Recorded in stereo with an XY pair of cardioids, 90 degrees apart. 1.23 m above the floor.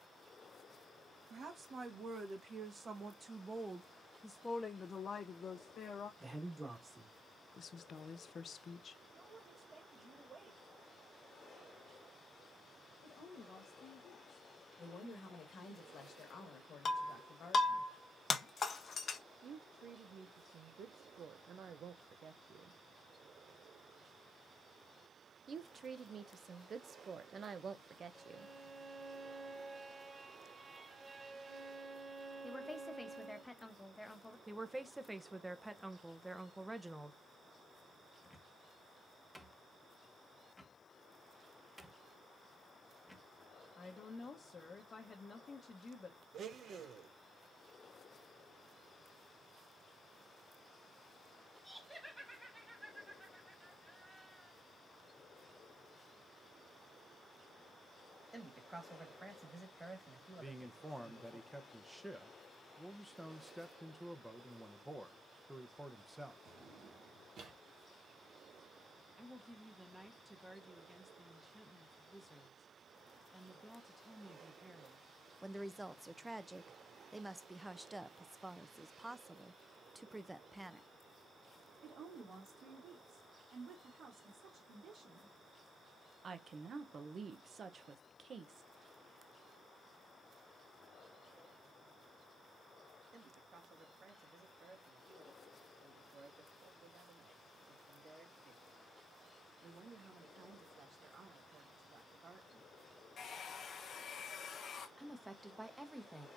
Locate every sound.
1.3 s a woman speaking: 55° right, 1.6 m; by 6.1 s 80° left, 1.1 m
6.2 s a man speaking: 15° right, 1.5 m
7.5 s a woman speaking: 55° left, 0.7 m
9.2 s a man speaking: 35° right, 2.5 m
13.0 s a woman speaking: 65° left, 1.0 m
14.8 s a woman speaking: 65° left, 1.7 m
16.9 s breaking glass: 55° left, 0.9 m
19.4 s a woman speaking: 65° right, 0.5 m
25.5 s a woman speaking: 50° right, 0.6 m
28.1 s a violin: 30° right, 0.9 m
32.4 s a woman speaking: 20° left, 1.0 m
34.5 s a woman speaking: 10° right, 0.7 m
38.2 s a cupboard door: 10° left, 1.0 m
43.8 s a woman speaking: 45° left, 1.0 m
46.3 s a blender: 60° right, 0.7 m
51.6 s laughter: 5° right, 1.7 m
58.3 s a man speaking: 5° right, 1.6 m
60.4 s a man speaking: 5° right, 0.8 m
66.5 s a drawer: 65° right, 2 m
69.2 s a woman speaking: straight ahead, 1.0 m
75.4 s a woman speaking: 10° right, 0.5 m
81.8 s a woman speaking: 65° right, 2.5 m
86.2 s a woman speaking: 45° right, 0.7 m
93.1 s a man speaking: 55° right, 2 m
99.6 s a woman speaking: 60° right, 1.4 m
103.2 s a hair dryer: 65° left, 0.9 m
105.0 s a woman speaking: 10° right, 1.0 m